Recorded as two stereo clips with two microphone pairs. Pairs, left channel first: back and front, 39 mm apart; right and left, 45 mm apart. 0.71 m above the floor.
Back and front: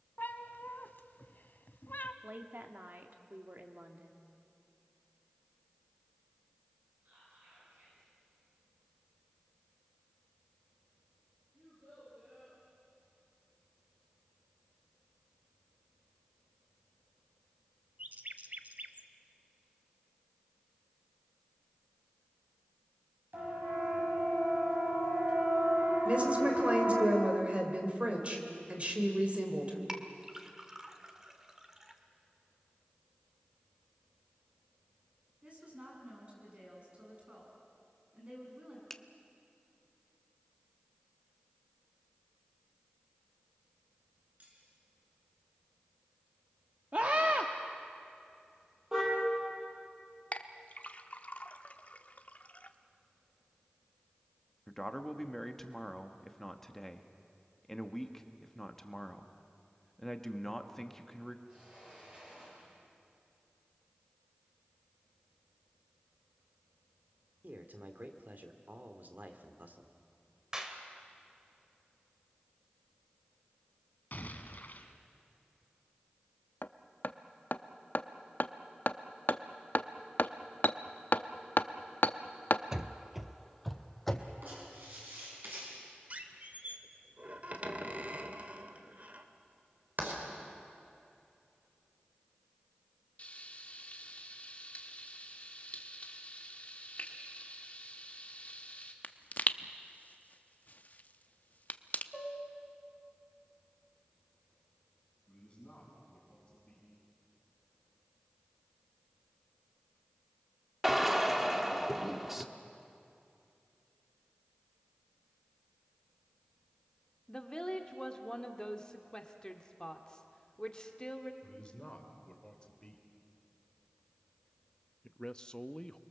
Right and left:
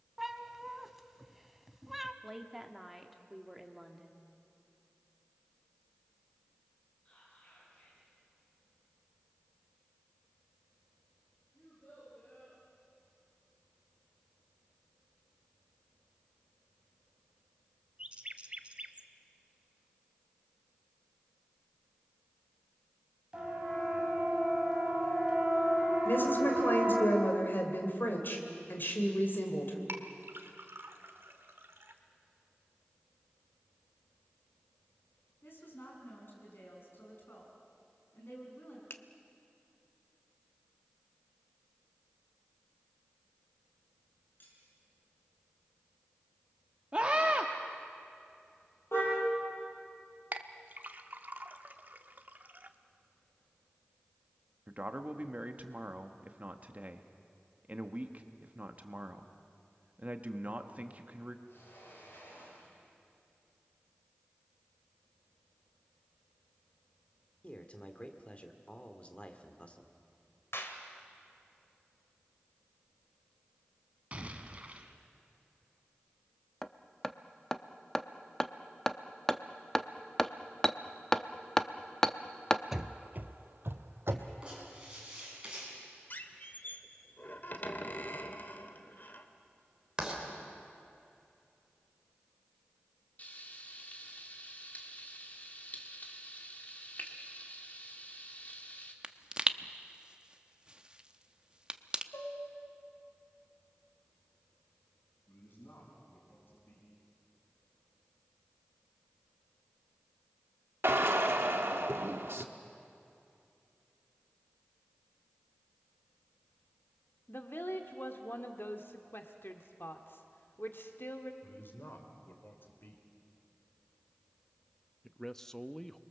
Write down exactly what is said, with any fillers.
Late that night, we were in London. Missus McLean's grandmother had been French, and she resembled her. This was not known to the Dales till the twelfth, and they would willingly Your daughter will be married tomorrow, if not today. In a week, if not tomorrow. And I do not think you can re- Here, to my great pleasure, all was life and bustle. It is now we are about to be. The village was one of those sequestered spots which still. Re- but it is not we're about to be. It rests solely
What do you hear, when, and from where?
0.2 s a cat meowing: 175° left, 0.9 m
2.2 s a woman speaking: 5° left, 1.7 m
7.0 s whispering: 30° right, 7 m
11.5 s a child speaking: 35° right, 9.5 m
18.0 s a bird: 30° left, 0.9 m
23.3 s a siren: 20° left, 7 m; by 27.1 s 15° left, 5.5 m
26.1 s a woman speaking: 55° right, 3 m
29.9 s a clink: 70° left, 1.5 m
35.4 s a woman speaking: 60° right, 6 m
38.9 s a finger snap: 105° right, 0.8 m
44.4 s cutlery clinking: 55° right, 6.5 m
46.9 s a scream: 30° left, 1.0 m
48.9 s a car horn: 75° right, 9 m
50.3 s a clink: 130° left, 0.8 m
54.7 s a man speaking: 105° left, 1.1 m
61.5 s a sliding door: 65° right, 9.5 m
67.4 s a man speaking: 35° right, 1.8 m
70.5 s a clap: 75° right, 2 m
74.1 s an explosion: 145° left, 1.5 m
76.6 s hammering: 165° right, 0.7 m
82.7 s running footsteps: 20° left, 0.7 m; by 84.3 s 90° left, 2 m
84.4 s writing: 25° left, 7.5 m
86.1 s a squeak: 50° right, 1.4 m
90.0 s writing: 20° left, 3.5 m
93.2 s frying: 135° right, 1.9 m
99.0 s a pop: 155° left, 0.7 m
102.1 s dishes clattering: 85° right, 3.5 m
105.3 s a man speaking: 115° right, 5.5 m
110.8 s a drill: 80° left, 1.1 m
117.3 s a woman speaking: 115° right, 1.4 m
121.4 s a man speaking: 120° right, 2.5 m
125.0 s a man speaking: 150° right, 0.6 m